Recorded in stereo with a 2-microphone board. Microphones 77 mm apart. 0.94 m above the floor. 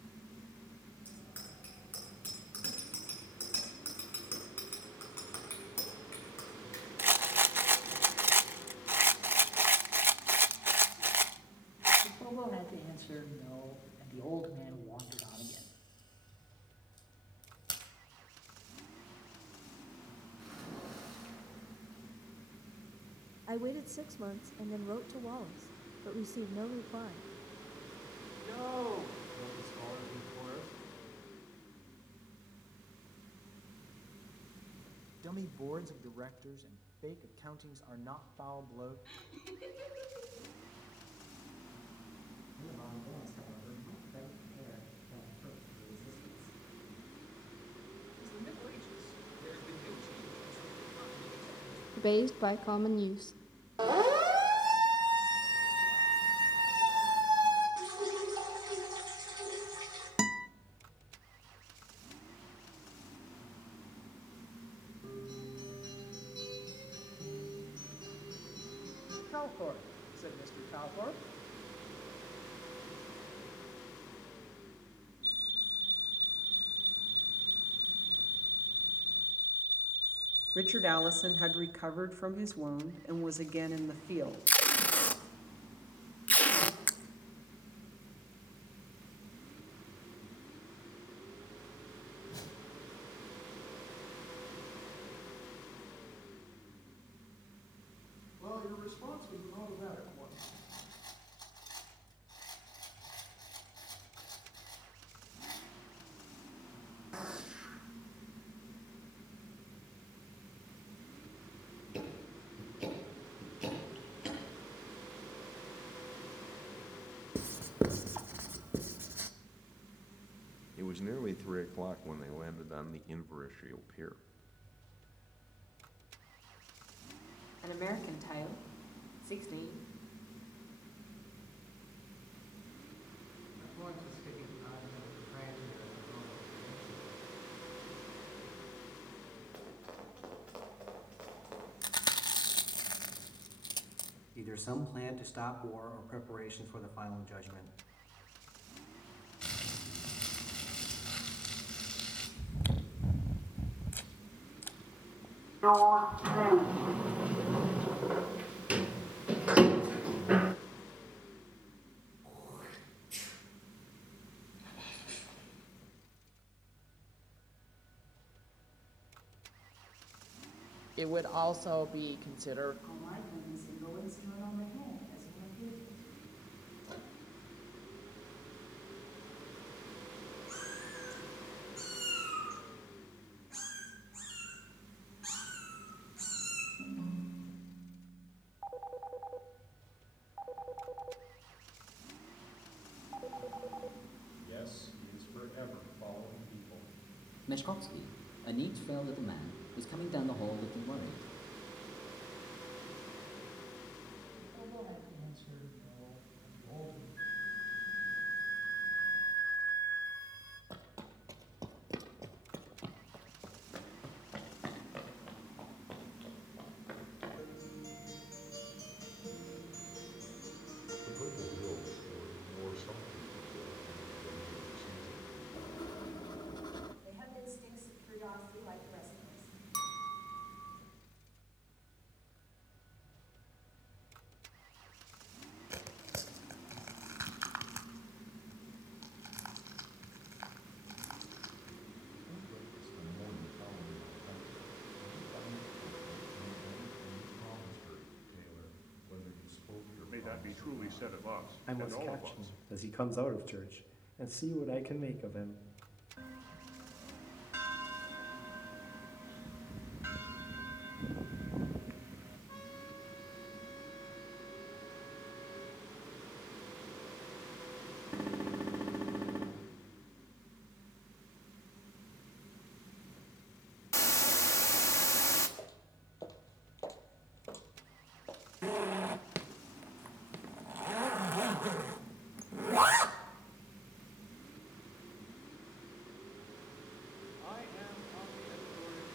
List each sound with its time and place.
1.1 s a bicycle bell: 20° left (ahead or behind), 8.5 m; by 6.8 s 40° left (ahead or behind), 5.5 m
7.0 s a rattle: 30° right (ahead or behind), 0.5 m
12.0 s a man speaking: 30° left (ahead or behind), 2.5 m
15.0 s tape being pulled: 80° left, 3 m
20.4 s a splash: centre (ahead or behind), 9 m
23.5 s a woman speaking: 50° right (ahead or behind), 0.6 m
28.4 s a man speaking: 40° right (ahead or behind), 3 m
35.2 s a man speaking: 55° right (ahead or behind), 0.9 m
39.0 s laughter: 10° left (ahead or behind), 5 m
42.6 s a man speaking: 5° left (ahead or behind), 9.5 m
48.2 s a man speaking: 10° right (ahead or behind), 4.5 m
52.0 s a woman speaking: 70° left (ahead or behind), 0.5 m
53.8 s a siren: 80° right, 2 m
57.8 s dripping: 70° right (ahead or behind), 5.5 m
60.2 s a guitar: 10° right (ahead or behind), 0.6 m
65.0 s a guitar: 80° right, 5 m
69.3 s a woman speaking: 45° left (ahead or behind), 1.4 m
75.2 s a fire alarm: 45° left (ahead or behind), 4 m
80.5 s a woman speaking: 35° right (ahead or behind), 1.3 m
84.5 s tape being pulled: 20° left (ahead or behind), 0.6 m
92.3 s a whoosh: 60° left (ahead or behind), 1.6 m
98.4 s a woman speaking: 30° left (ahead or behind), 6.5 m
100.3 s a rattle: 65° left (ahead or behind), 4.5 m
107.1 s a gunshot: 10° right (ahead or behind), 0.9 m
111.9 s ticking: 10° right (ahead or behind), 8.5 m
117.3 s writing: 30° right (ahead or behind), 0.9 m
120.8 s a man speaking: 5° right (ahead or behind), 1.0 m
127.6 s a woman speaking: 50° left (ahead or behind), 2.5 m
133.6 s a man speaking: 15° right (ahead or behind), 8 m
139.5 s running footsteps: 15° right (ahead or behind), 6 m
141.8 s chewing: 65° left (ahead or behind), 0.6 m
144.3 s a man speaking: 25° left (ahead or behind), 2 m
149.4 s crumpling: 10° left (ahead or behind), 3 m
152.4 s chewing: 30° left (ahead or behind), 0.9 m
155.6 s a sliding door: 15° right (ahead or behind), 0.7 m
162.2 s throat clearing: 5° left (ahead or behind), 9.5 m
164.6 s a sneeze: 20° left (ahead or behind), 6 m
171.0 s a woman speaking: 60° right (ahead or behind), 0.7 m
172.8 s a woman speaking: 35° left (ahead or behind), 9.5 m
176.8 s a microwave: 65° right (ahead or behind), 2.5 m
180.5 s a cat meowing: 5° left (ahead or behind), 9 m
186.8 s a ringtone: centre (ahead or behind), 8.5 m
188.6 s a phone ringing: 15° right (ahead or behind), 0.9 m
194.4 s a man speaking: 80° left, 4.5 m
197.5 s a man speaking: 70° left (ahead or behind), 1.7 m
204.4 s a man speaking: 85° right, 5.5 m
207.2 s a flute: 25° left (ahead or behind), 3.5 m
210.7 s footsteps: 40° right (ahead or behind), 2.5 m; by 217.3 s 5° left (ahead or behind), 8.5 m
217.4 s a guitar: 50° left (ahead or behind), 4.5 m
221.1 s a man speaking: 10° left (ahead or behind), 3.5 m
225.5 s writing: 65° left (ahead or behind), 0.9 m
227.0 s a woman speaking: 35° right (ahead or behind), 7.5 m
229.7 s a clink: 60° left (ahead or behind), 2.5 m
235.7 s tearing paper: 40° right (ahead or behind), 1.2 m
242.1 s a man speaking: 75° right (ahead or behind), 4 m
247.0 s a man speaking: 50° left (ahead or behind), 4.5 m
250.1 s a man speaking: 55° right (ahead or behind), 1.6 m
251.7 s a man speaking: 30° left (ahead or behind), 1.6 m
256.2 s a bell: 35° right (ahead or behind), 1.1 m
262.5 s a trumpet: 80° left, 3 m
268.1 s a gunshot: 35° right (ahead or behind), 2 m
273.9 s a hiss: 40° left (ahead or behind), 1.2 m
275.6 s footsteps: 55° left (ahead or behind), 1.6 m; by 278.4 s 25° left (ahead or behind), 1.9 m
278.6 s a zipper: 30° right (ahead or behind), 0.8 m
287.4 s a man speaking: 5° left (ahead or behind), 2 m